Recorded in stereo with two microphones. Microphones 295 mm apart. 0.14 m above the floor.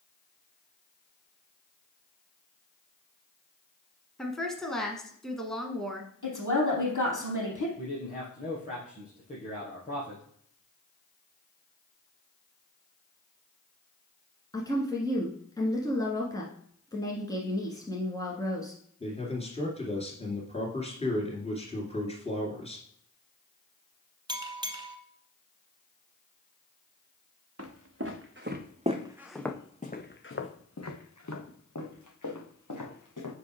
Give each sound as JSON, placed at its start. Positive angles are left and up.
{"t": 4.2, "sound": "a woman speaking", "side_deg": 0, "distance_m": 1.1}
{"t": 6.2, "sound": "a woman speaking", "side_deg": 70, "distance_m": 4.0}
{"t": 7.8, "sound": "a man speaking", "side_deg": 25, "distance_m": 2.5}
{"t": 14.5, "sound": "a woman speaking", "side_deg": 10, "distance_m": 1.3}
{"t": 19.0, "sound": "a man speaking", "side_deg": 20, "distance_m": 2.5}
{"t": 24.3, "sound": "a bell", "side_deg": -15, "distance_m": 0.9}
{"t": 27.6, "sound": "footsteps", "side_deg": -50, "distance_m": 1.2}